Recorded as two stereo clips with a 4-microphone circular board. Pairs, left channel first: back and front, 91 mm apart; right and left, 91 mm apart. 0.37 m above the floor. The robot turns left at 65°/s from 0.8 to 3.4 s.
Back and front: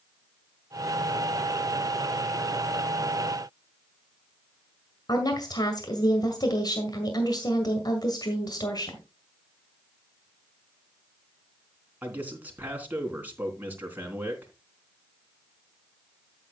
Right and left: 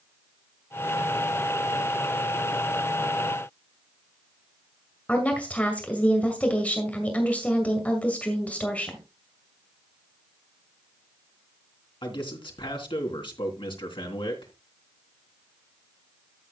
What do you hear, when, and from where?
5.1 s a woman speaking: 160° right, 1.9 m
12.0 s a man speaking: 70° right, 3 m